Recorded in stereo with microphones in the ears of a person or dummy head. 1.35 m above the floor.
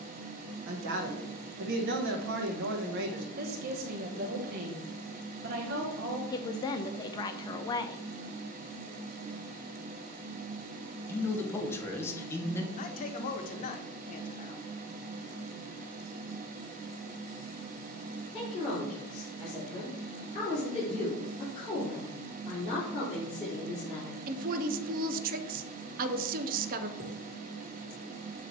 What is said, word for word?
Undoubtedly. If he had known that a party of Northern Raiders. This gives me a little pain. But I hope all. It was then that they dragged her away. You know the poulterers in the... I'd take them over tonight, hands down. Take your own case, I said to him. How is it that you, a Coleman, are not helping the city in this matter? And for these fool's tricks, I will soon discover...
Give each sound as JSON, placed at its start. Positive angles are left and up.
{"t": 0.7, "sound": "a man speaking", "side_deg": -65, "distance_m": 1.0}
{"t": 3.4, "sound": "a woman speaking", "side_deg": -50, "distance_m": 1.0}
{"t": 6.3, "sound": "a woman speaking", "side_deg": 20, "distance_m": 0.6}
{"t": 11.1, "sound": "a man speaking", "side_deg": 15, "distance_m": 1.3}
{"t": 12.8, "sound": "a man speaking", "side_deg": 40, "distance_m": 0.8}
{"t": 18.3, "sound": "a woman speaking", "side_deg": 40, "distance_m": 4.0}
{"t": 24.3, "sound": "a woman speaking", "side_deg": -45, "distance_m": 0.7}
{"t": 27.0, "sound": "a chime", "side_deg": -60, "distance_m": 1.5}